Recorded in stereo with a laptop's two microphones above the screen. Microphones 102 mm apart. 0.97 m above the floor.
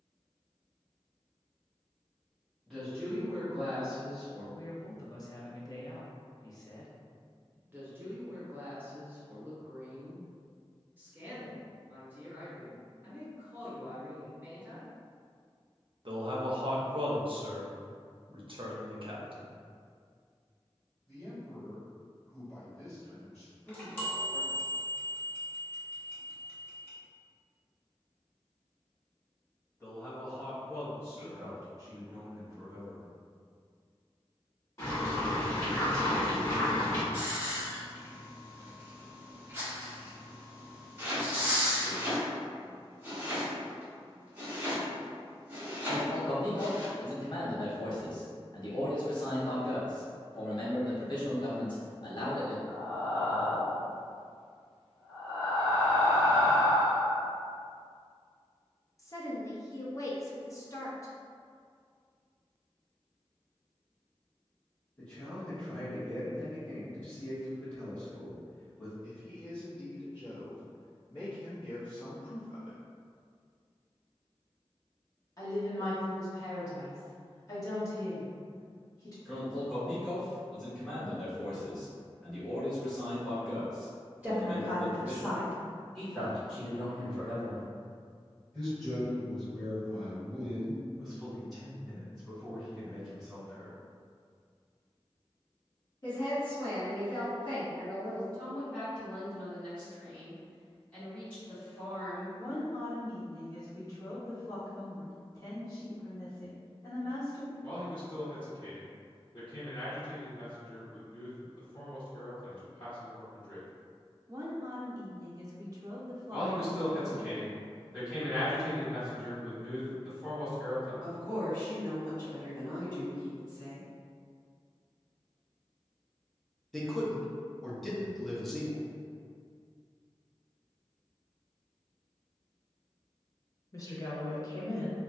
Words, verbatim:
Does Judy wear glasses or We are both of us having a day out, he said. Does Judy wear glasses or look green? Scandal. I'm dear Irene. I may call you Irene any time? You'll have a hard run, sir, returned the captain. The Emperor, who by this time was fully frightened, They'll have a hard run, sir. He felt she had known him forever. The outbreak of Nicolae was demanded by forces, and the orders were signed by Götz, former member of the provisional government, allowed at the Suddenly he awakes with a start. The child had tried again and again to see it through the telescope with if he is indeed Jove, make him give some proof of it. I live in my fool's paradise. I don't hear you. He Colonel Polkovnikov was in command of their forces, and the orders were signed by Götz. Stefan patted her side. He felt she had known him forever. His journey was verified when... It was fully ten minutes before he could make himself heard. His head swam and he felt faint and a little... Tom went back to London on the next train and reached the farm. One autumn evening as we drove the flock homeward, ten sheep were missing, and the master... While he was still anticipating, there came an agitated messenger with news that the foremost aeroplanes were passing over Madrid. One autumn evening as we drove the flock... While he was still anticipating, there came an agitated messenger with news that the foremost aeroplane... Of course, you know much better than I do, he would say. They couldn't, or didn't, live as equal. Mister Galloway came in,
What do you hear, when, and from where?
2.7 s a woman speaking: 5° left (ahead or behind), 0.8 m
4.5 s a man speaking: 35° left (ahead or behind), 0.7 m
7.7 s a woman speaking: 20° right (ahead or behind), 0.8 m
11.0 s a man speaking: 15° right (ahead or behind), 1.5 m
16.1 s a man speaking: 55° right (ahead or behind), 0.5 m
21.1 s a man speaking: 5° left (ahead or behind), 2.0 m
23.7 s a chime: 20° left (ahead or behind), 0.8 m
29.8 s a man speaking: 25° left (ahead or behind), 1.1 m
31.2 s a man speaking: 35° right (ahead or behind), 0.9 m
34.8 s boiling: 35° left (ahead or behind), 1.9 m
37.1 s a hiss: 25° right (ahead or behind), 1.4 m
41.0 s chopping: 20° right (ahead or behind), 1.1 m
45.9 s a man speaking: 45° left (ahead or behind), 1.1 m
52.7 s breathing: 20° left (ahead or behind), 1.9 m
59.0 s a woman speaking: 30° left (ahead or behind), 0.5 m
65.0 s a man speaking: 15° left (ahead or behind), 1.4 m
69.0 s a man speaking: 55° left (ahead or behind), 0.7 m
75.4 s a woman speaking: 35° left (ahead or behind), 0.9 m
79.2 s a man speaking: 10° left (ahead or behind), 1.3 m
84.2 s a woman speaking: 10° right (ahead or behind), 1.9 m
86.0 s a man speaking: centre (ahead or behind), 1.1 m
88.5 s a man speaking: 10° left (ahead or behind), 1.3 m
91.0 s a man speaking: centre (ahead or behind), 1.8 m
96.0 s a woman speaking: 45° left (ahead or behind), 1.7 m
98.3 s a woman speaking: 15° left (ahead or behind), 1.3 m
102.4 s a woman speaking: 35° left (ahead or behind), 1.5 m
107.6 s a man speaking: 50° left (ahead or behind), 0.8 m
114.3 s a woman speaking: 35° right (ahead or behind), 0.6 m
116.3 s a man speaking: 5° right (ahead or behind), 2.0 m
121.0 s a woman speaking: 45° left (ahead or behind), 1.7 m
126.7 s a man speaking: 5° left (ahead or behind), 0.5 m
133.7 s a woman speaking: 35° left (ahead or behind), 0.7 m